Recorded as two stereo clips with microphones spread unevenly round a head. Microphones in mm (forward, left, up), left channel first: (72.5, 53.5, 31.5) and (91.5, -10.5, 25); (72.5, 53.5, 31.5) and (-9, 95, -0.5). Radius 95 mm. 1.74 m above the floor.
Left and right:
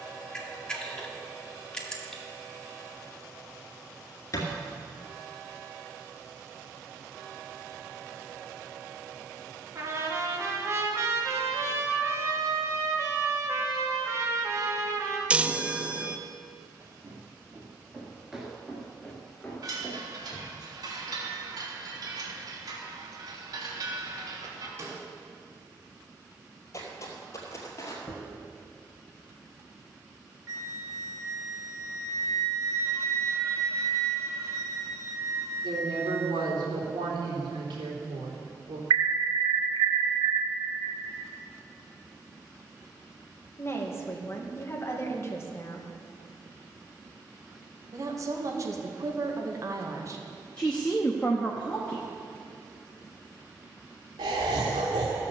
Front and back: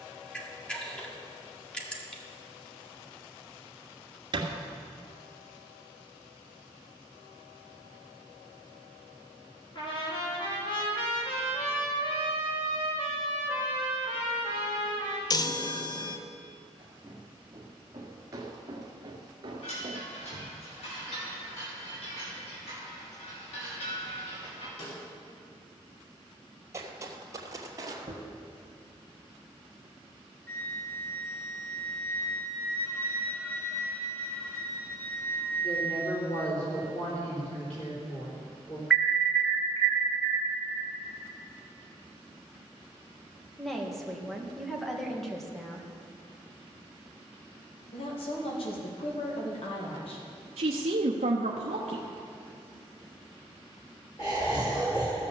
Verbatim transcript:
There never was one infant cared for. Or Nay, sweet one, you have other interests now. Without so much as the quiver of an eyelash. She's seen you from her pocket.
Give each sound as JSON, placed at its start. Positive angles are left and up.
{"t": 0.3, "sound": "a camera shutter", "azimuth_deg": 35, "distance_m": 2.0}
{"t": 4.3, "sound": "a thud", "azimuth_deg": 115, "distance_m": 2.5}
{"t": 9.8, "sound": "a trumpet", "azimuth_deg": -25, "distance_m": 2.0}
{"t": 15.3, "sound": "a chime", "azimuth_deg": 5, "distance_m": 0.7}
{"t": 16.8, "sound": "footsteps", "azimuth_deg": -95, "distance_m": 1.9}
{"t": 19.6, "sound": "a chime", "azimuth_deg": -50, "distance_m": 3.5}
{"t": 24.8, "sound": "a snare drum", "azimuth_deg": -30, "distance_m": 5.5}
{"t": 26.7, "sound": "footsteps", "azimuth_deg": 85, "distance_m": 3.0}
{"t": 28.1, "sound": "a dropped coin", "azimuth_deg": 80, "distance_m": 2.0}
{"t": 30.5, "sound": "a flute", "azimuth_deg": -55, "distance_m": 0.8}
{"t": 35.6, "sound": "a woman speaking", "azimuth_deg": -75, "distance_m": 4.0}
{"t": 38.9, "sound": "an alarm", "azimuth_deg": -115, "distance_m": 0.9}
{"t": 43.6, "sound": "a woman speaking", "azimuth_deg": 60, "distance_m": 2.0}
{"t": 47.9, "sound": "a woman speaking", "azimuth_deg": -35, "distance_m": 2.0}
{"t": 50.6, "sound": "a woman speaking", "azimuth_deg": -175, "distance_m": 0.7}
{"t": 54.2, "sound": "laughter", "azimuth_deg": -95, "distance_m": 1.7}